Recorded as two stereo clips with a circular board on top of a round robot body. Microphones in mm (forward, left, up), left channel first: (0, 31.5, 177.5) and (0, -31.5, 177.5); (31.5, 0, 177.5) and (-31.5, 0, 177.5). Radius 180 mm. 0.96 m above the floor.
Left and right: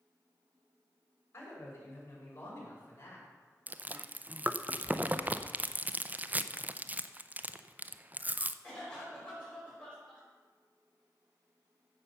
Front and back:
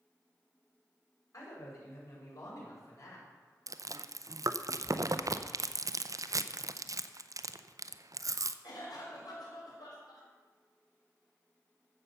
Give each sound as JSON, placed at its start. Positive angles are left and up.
{"t": 1.3, "sound": "a man speaking", "azimuth_deg": 40, "distance_m": 5.5}
{"t": 3.7, "sound": "chewing", "azimuth_deg": -150, "distance_m": 0.6}
{"t": 8.6, "sound": "a cough", "azimuth_deg": 20, "distance_m": 5.5}